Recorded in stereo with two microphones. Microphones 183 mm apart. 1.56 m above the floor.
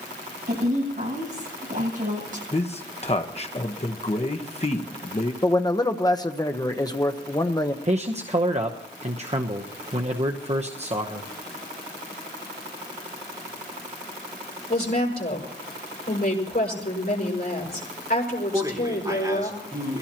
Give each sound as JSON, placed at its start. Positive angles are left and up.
{"t": 0.5, "sound": "a woman speaking", "side_deg": -45, "distance_m": 9.5}
{"t": 2.5, "sound": "a man speaking", "side_deg": 35, "distance_m": 1.2}
{"t": 5.4, "sound": "a man speaking", "side_deg": 20, "distance_m": 1.0}
{"t": 7.8, "sound": "a man speaking", "side_deg": -35, "distance_m": 0.9}
{"t": 14.7, "sound": "a woman speaking", "side_deg": 50, "distance_m": 5.5}
{"t": 18.5, "sound": "a man speaking", "side_deg": -20, "distance_m": 4.5}